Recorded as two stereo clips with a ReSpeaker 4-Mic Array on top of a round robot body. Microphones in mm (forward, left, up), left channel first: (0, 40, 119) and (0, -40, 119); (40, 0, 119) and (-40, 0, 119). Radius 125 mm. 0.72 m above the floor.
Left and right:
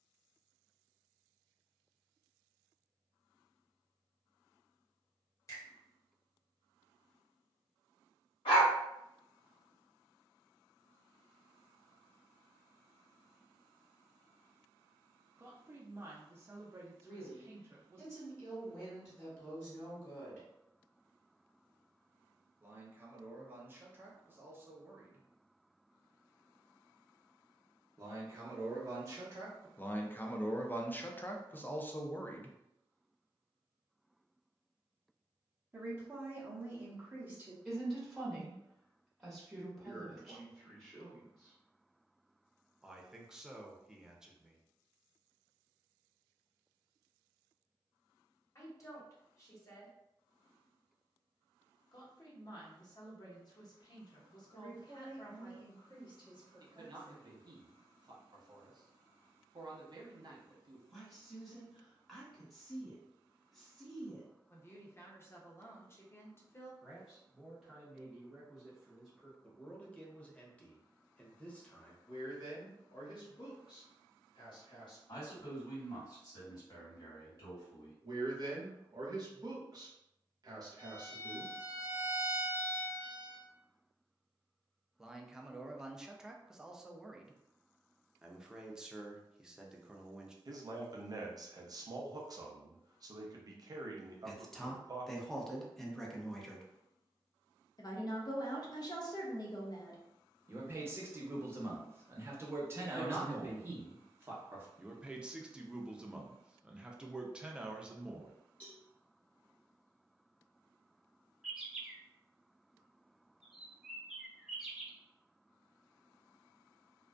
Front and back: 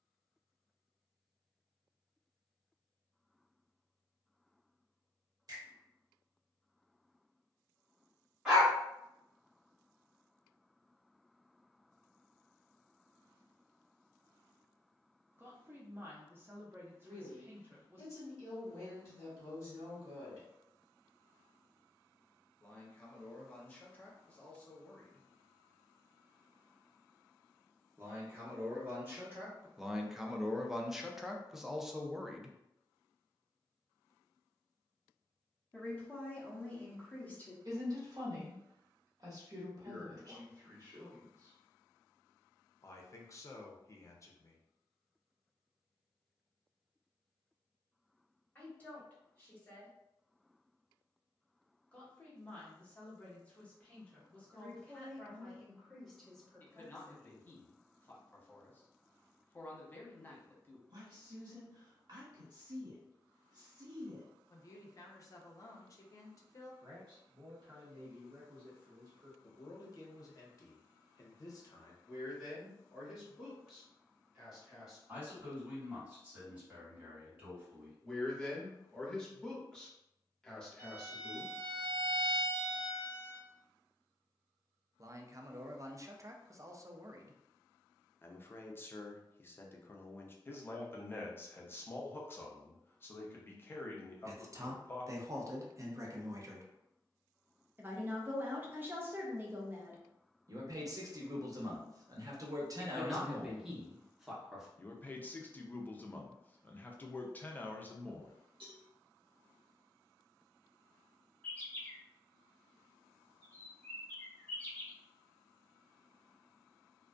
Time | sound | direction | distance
5.5 | a finger snap | 140° left | 1.1 m
8.4 | a dog barking | 100° left | 1.5 m
15.4 | a woman speaking | 135° right | 0.6 m
17.0 | a woman speaking | 45° left | 1.5 m
22.6 | a man speaking | 55° right | 0.9 m
28.0 | a man speaking | 130° right | 0.8 m
29.8 | a man speaking | 100° left | 0.5 m
35.7 | a woman speaking | 55° right | 1.2 m
37.6 | a woman speaking | straight behind | 1.2 m
39.8 | a man speaking | straight behind | 1.3 m
42.8 | a man speaking | 10° right | 0.7 m
48.5 | a woman speaking | 60° left | 1.5 m
51.9 | a woman speaking | 70° left | 1.2 m
54.5 | a woman speaking | 90° left | 1.4 m
56.6 | a man speaking | 65° right | 0.8 m
60.9 | a woman speaking | straight behind | 1.6 m
64.5 | a woman speaking | 35° left | 0.7 m
66.8 | a man speaking | 175° right | 0.8 m
69.4 | a man speaking | 20° left | 0.9 m
72.1 | a man speaking | 95° left | 1.6 m
75.1 | a man speaking | 115° left | 1.6 m
78.0 | a man speaking | 80° right | 1.0 m
80.8 | a violin | 145° left | 1.5 m
85.0 | a man speaking | 170° right | 0.5 m
88.2 | a man speaking | 15° right | 0.6 m
90.5 | a man speaking | 60° right | 0.7 m
94.2 | a man speaking | 175° left | 0.7 m
97.8 | a woman speaking | 120° left | 0.8 m
100.5 | a man speaking | 145° right | 0.8 m
102.8 | a man speaking | 105° right | 0.9 m
104.8 | a man speaking | 25° right | 0.6 m
108.6 | a cowbell | 170° left | 1.2 m
111.4 | a bird | 15° right | 0.8 m